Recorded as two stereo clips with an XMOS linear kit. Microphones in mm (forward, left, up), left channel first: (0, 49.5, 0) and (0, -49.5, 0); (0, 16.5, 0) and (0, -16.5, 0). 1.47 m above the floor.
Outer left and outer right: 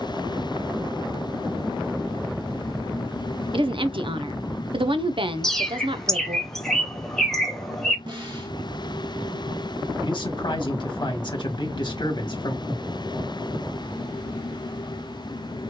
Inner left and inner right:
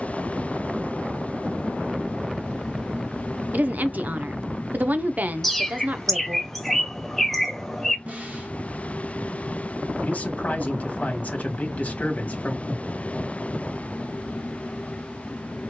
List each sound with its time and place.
3.5 s a woman speaking: 60° right (ahead or behind), 0.6 m
5.4 s a bird: 5° left (ahead or behind), 0.8 m
8.1 s a snare drum: 50° right (ahead or behind), 1.5 m
10.0 s a man speaking: 45° left (ahead or behind), 1.1 m
12.7 s breathing: centre (ahead or behind), 1.1 m